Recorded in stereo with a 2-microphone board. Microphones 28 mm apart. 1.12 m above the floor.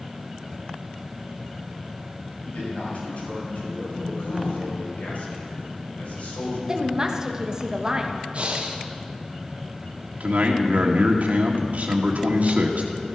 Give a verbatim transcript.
Then we must take you to see the lion. Tonight we are near camp, December twenty-sixth.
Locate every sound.
2.4 s a man speaking: 65° left (ahead or behind), 7.5 m; by 4.9 s 60° left (ahead or behind), 11 m
3.9 s a man speaking: 60° left (ahead or behind), 5.5 m
6.7 s a woman speaking: 30° right (ahead or behind), 1.5 m
8.3 s breathing: 55° right (ahead or behind), 1.6 m
10.2 s a man speaking: 75° right (ahead or behind), 2 m